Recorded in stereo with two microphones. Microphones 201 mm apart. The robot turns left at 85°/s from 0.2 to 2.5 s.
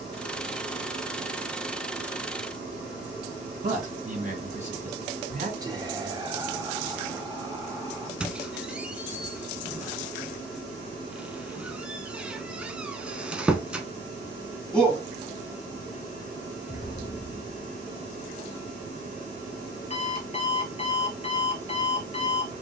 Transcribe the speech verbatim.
But the American fish doesn't have to have. Whoa!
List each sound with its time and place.
3.6 s a man speaking: 40° right (ahead or behind), 2 m
5.6 s whispering: 20° right (ahead or behind), 1.6 m
8.2 s a squeak: 5° right (ahead or behind), 0.8 m
14.7 s a shout: 5° left (ahead or behind), 2.5 m
16.7 s an explosion: 45° left (ahead or behind), 2 m
19.9 s an alarm clock: 30° left (ahead or behind), 1.6 m